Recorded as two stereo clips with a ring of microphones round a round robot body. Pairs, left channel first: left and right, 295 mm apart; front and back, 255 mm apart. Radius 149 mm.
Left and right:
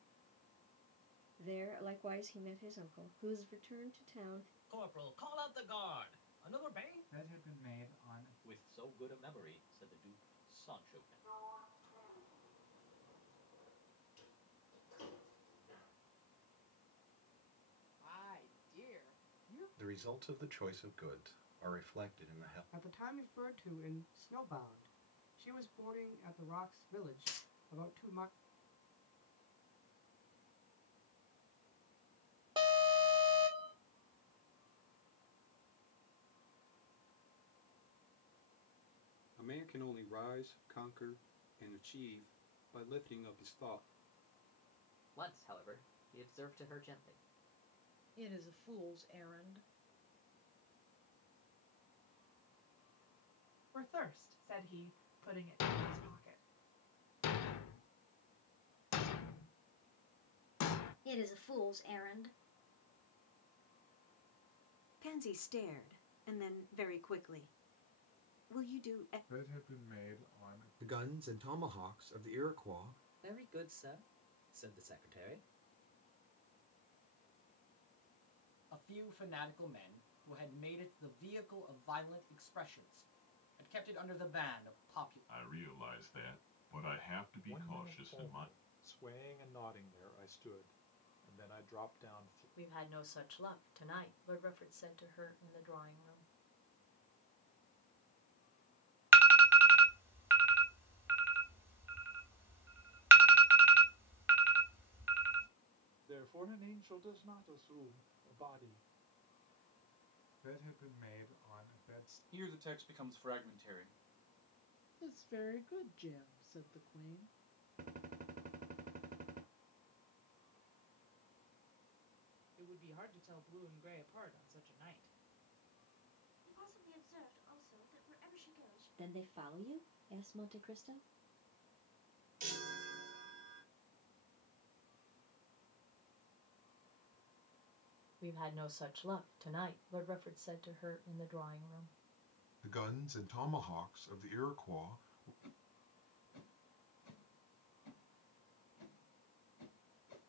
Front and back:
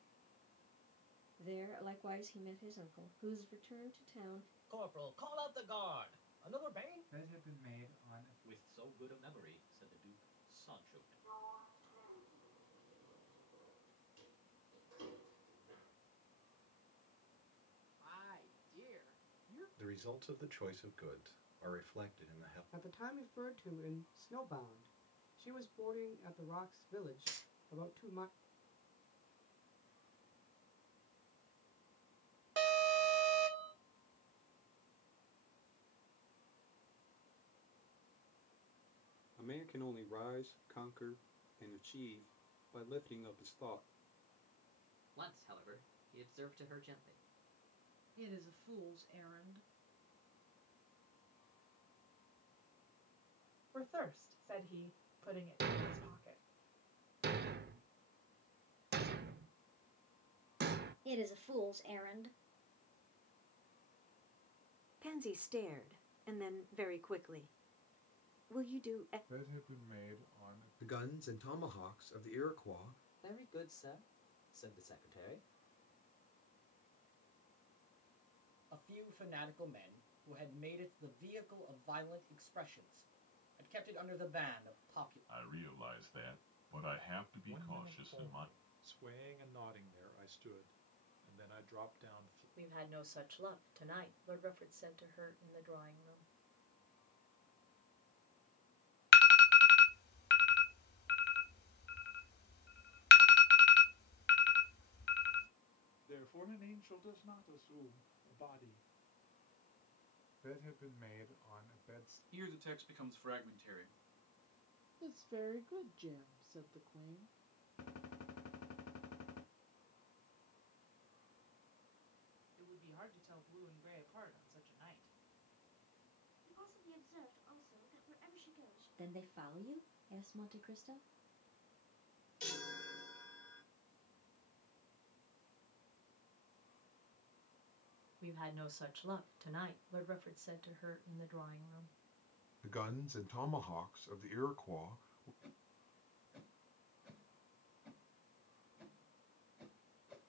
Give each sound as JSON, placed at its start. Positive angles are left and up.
{"t": 1.4, "sound": "a woman speaking", "azimuth_deg": -135, "distance_m": 1.0}
{"t": 4.7, "sound": "a man speaking", "azimuth_deg": 105, "distance_m": 2.0}
{"t": 7.1, "sound": "a man speaking", "azimuth_deg": 140, "distance_m": 4.0}
{"t": 8.4, "sound": "a man speaking", "azimuth_deg": 160, "distance_m": 2.0}
{"t": 11.2, "sound": "a sliding door", "azimuth_deg": 140, "distance_m": 3.5}
{"t": 18.0, "sound": "a woman speaking", "azimuth_deg": 150, "distance_m": 2.5}
{"t": 19.8, "sound": "a man speaking", "azimuth_deg": -140, "distance_m": 1.6}
{"t": 22.7, "sound": "a man speaking", "azimuth_deg": 75, "distance_m": 1.5}
{"t": 27.3, "sound": "a dropped coin", "azimuth_deg": 135, "distance_m": 1.3}
{"t": 32.6, "sound": "an alarm", "azimuth_deg": -160, "distance_m": 1.1}
{"t": 39.4, "sound": "a man speaking", "azimuth_deg": 80, "distance_m": 1.1}
{"t": 45.2, "sound": "a man speaking", "azimuth_deg": 165, "distance_m": 1.7}
{"t": 48.2, "sound": "a woman speaking", "azimuth_deg": 180, "distance_m": 1.6}
{"t": 53.7, "sound": "a woman speaking", "azimuth_deg": 95, "distance_m": 2.5}
{"t": 55.6, "sound": "a thud", "azimuth_deg": 125, "distance_m": 0.5}
{"t": 61.0, "sound": "a woman speaking", "azimuth_deg": 120, "distance_m": 1.7}
{"t": 65.0, "sound": "a woman speaking", "azimuth_deg": 95, "distance_m": 1.1}
{"t": 69.3, "sound": "a man speaking", "azimuth_deg": 115, "distance_m": 2.5}
{"t": 70.8, "sound": "a man speaking", "azimuth_deg": -25, "distance_m": 1.3}
{"t": 73.2, "sound": "a man speaking", "azimuth_deg": -65, "distance_m": 1.2}
{"t": 78.7, "sound": "a man speaking", "azimuth_deg": 125, "distance_m": 2.5}
{"t": 85.3, "sound": "a man speaking", "azimuth_deg": 110, "distance_m": 3.5}
{"t": 87.5, "sound": "a man speaking", "azimuth_deg": 165, "distance_m": 0.9}
{"t": 92.6, "sound": "a woman speaking", "azimuth_deg": 130, "distance_m": 2.0}
{"t": 99.1, "sound": "an alarm", "azimuth_deg": -10, "distance_m": 1.1}
{"t": 106.1, "sound": "a man speaking", "azimuth_deg": -25, "distance_m": 1.2}
{"t": 110.4, "sound": "a man speaking", "azimuth_deg": 80, "distance_m": 1.7}
{"t": 112.3, "sound": "a man speaking", "azimuth_deg": -165, "distance_m": 1.9}
{"t": 115.0, "sound": "a woman speaking", "azimuth_deg": 120, "distance_m": 0.9}
{"t": 117.8, "sound": "a gunshot", "azimuth_deg": -30, "distance_m": 0.9}
{"t": 122.6, "sound": "a woman speaking", "azimuth_deg": -150, "distance_m": 1.4}
{"t": 126.5, "sound": "a woman speaking", "azimuth_deg": 140, "distance_m": 3.5}
{"t": 129.0, "sound": "a woman speaking", "azimuth_deg": -145, "distance_m": 1.3}
{"t": 132.4, "sound": "a chime", "azimuth_deg": -85, "distance_m": 1.5}
{"t": 138.2, "sound": "a woman speaking", "azimuth_deg": -165, "distance_m": 1.9}
{"t": 142.6, "sound": "a man speaking", "azimuth_deg": 80, "distance_m": 1.7}
{"t": 145.4, "sound": "a whoosh", "azimuth_deg": 95, "distance_m": 3.5}